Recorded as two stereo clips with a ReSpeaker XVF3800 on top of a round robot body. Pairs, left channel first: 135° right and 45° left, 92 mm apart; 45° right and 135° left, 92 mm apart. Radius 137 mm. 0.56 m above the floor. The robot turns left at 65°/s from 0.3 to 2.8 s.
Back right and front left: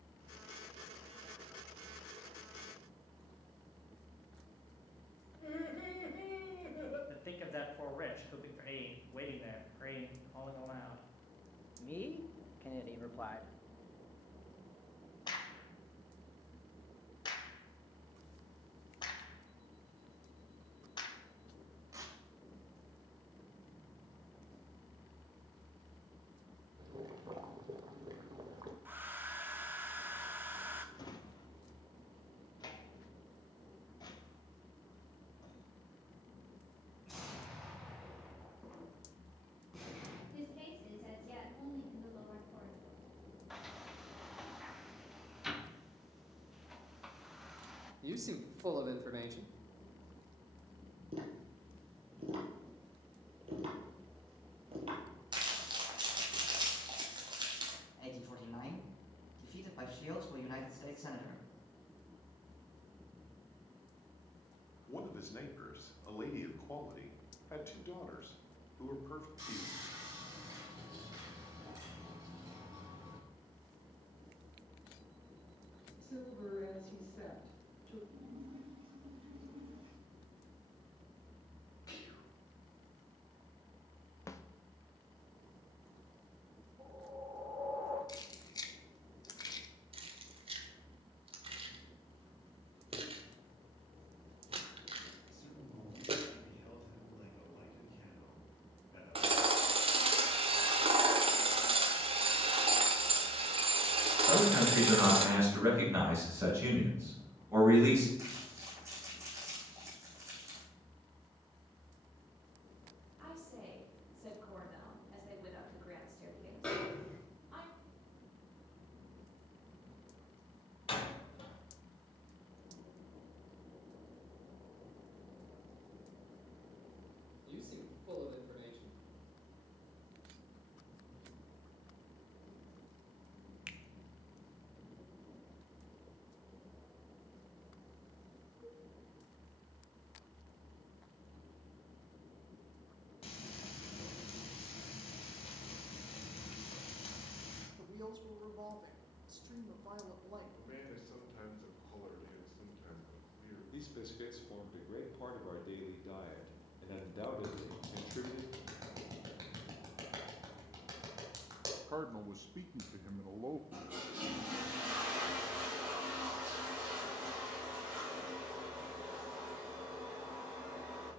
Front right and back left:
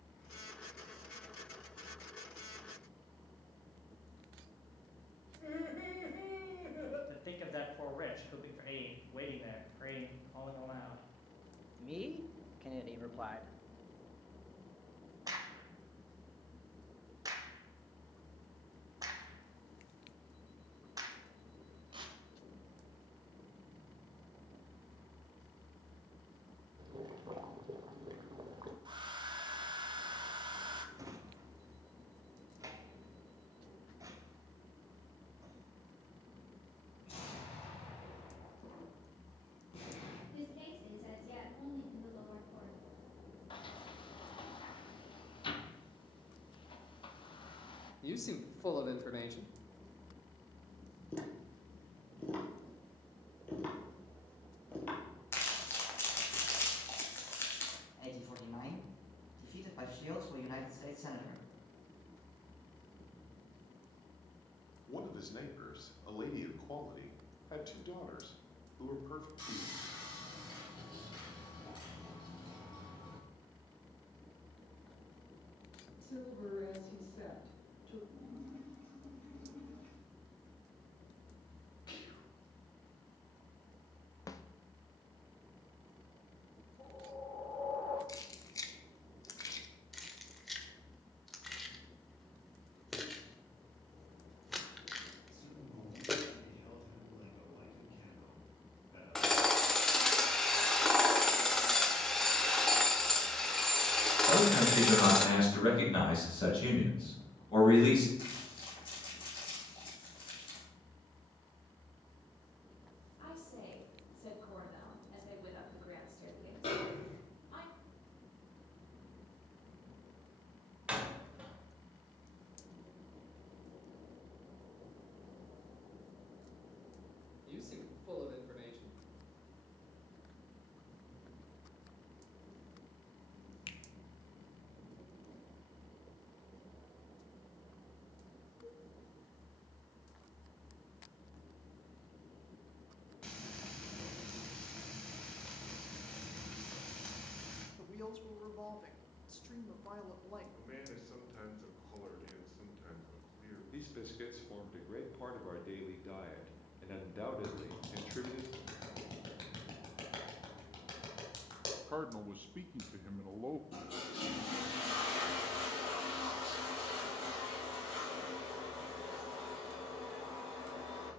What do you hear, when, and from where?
5.4 s laughter: 100° right, 3.5 m
7.1 s a man speaking: 80° right, 1.6 m
11.8 s a man speaking: 155° right, 1.1 m
15.3 s a crack: 175° right, 1.1 m
21.9 s tearing paper: 100° left, 1.6 m
26.8 s boiling: 90° left, 0.9 m
28.9 s a hair dryer: 110° left, 1.1 m
30.9 s a drawer: 175° right, 0.9 m
37.1 s an explosion: 45° right, 3 m
40.3 s a woman speaking: 50° right, 3.5 m
43.5 s a sliding door: 40° right, 1.1 m
48.0 s a man speaking: straight ahead, 1.2 m
51.1 s tapping: 30° left, 3 m
55.3 s crumpling: 15° left, 3 m
58.0 s a man speaking: 95° right, 6.5 m
64.9 s a man speaking: 75° right, 2.0 m
69.4 s sawing: 10° right, 6 m
76.0 s a woman speaking: 55° right, 5.5 m
78.1 s a splash: 25° left, 3 m
81.9 s whispering: 85° right, 4 m
84.3 s a snare drum: 85° right, 0.9 m
86.8 s a whoosh: 15° right, 6 m
88.1 s keys jangling: 95° right, 1.2 m
89.9 s keys jangling: 45° left, 1.5 m
95.3 s a man speaking: 85° right, 6 m
99.2 s hammering: 40° left, 1.1 m
104.3 s a man speaking: 15° right, 5.5 m
108.2 s crumpling: 15° right, 6 m
113.2 s a woman speaking: 35° right, 6 m
116.6 s a snare drum: 55° right, 1.8 m
120.9 s a door slam: 150° right, 1.8 m
127.5 s a man speaking: 55° left, 3.5 m
133.7 s a finger snap: 35° right, 0.9 m
138.6 s a cowbell: 55° right, 6.5 m
143.2 s frying: 125° right, 1.8 m
147.8 s a woman speaking: 30° left, 1.8 m
150.6 s a man speaking: 130° right, 3 m
153.7 s a man speaking: 115° right, 1.4 m
157.4 s a clap: 5° right, 2.5 m
161.9 s a man speaking: 70° left, 0.7 m
163.7 s a toilet flushing: 25° right, 4.5 m